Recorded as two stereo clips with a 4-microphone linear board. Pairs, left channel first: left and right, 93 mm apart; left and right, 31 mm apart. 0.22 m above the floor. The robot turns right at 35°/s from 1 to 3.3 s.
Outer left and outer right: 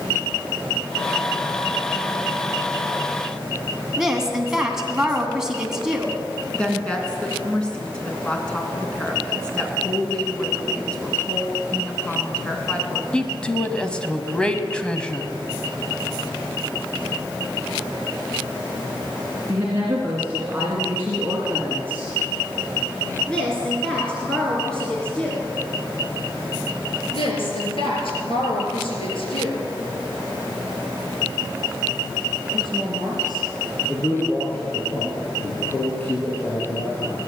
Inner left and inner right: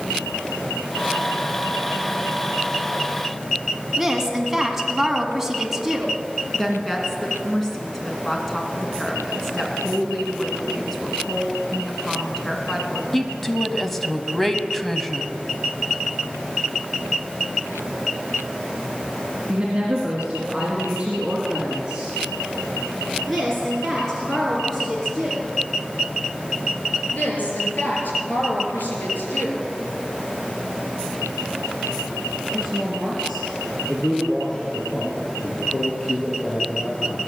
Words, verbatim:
This, in fact, Varro proceeded to do. Then bets the former seat to the flat top of the parapet, stepped boldly to where the leaves were folding upon the terrified woman. Keep to it as to a great treasure. We have never boasted either beauty or cleverness. This, in fact, Varro proceeded to do. This, in fact, Varro proceeded to do. There's more marks. The blue ball of the phone, the cold cube of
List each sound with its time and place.
4.0 s a woman speaking: 5° right (ahead or behind), 2 m
6.5 s a woman speaking: 10° left (ahead or behind), 2.5 m
13.1 s a woman speaking: 10° left (ahead or behind), 1.1 m
19.5 s a woman speaking: 20° right (ahead or behind), 2.5 m
23.3 s a woman speaking: 10° left (ahead or behind), 3 m
27.1 s a woman speaking: 70° left (ahead or behind), 4.5 m
32.5 s a woman speaking: 5° left (ahead or behind), 4 m
33.9 s a man speaking: 25° left (ahead or behind), 4 m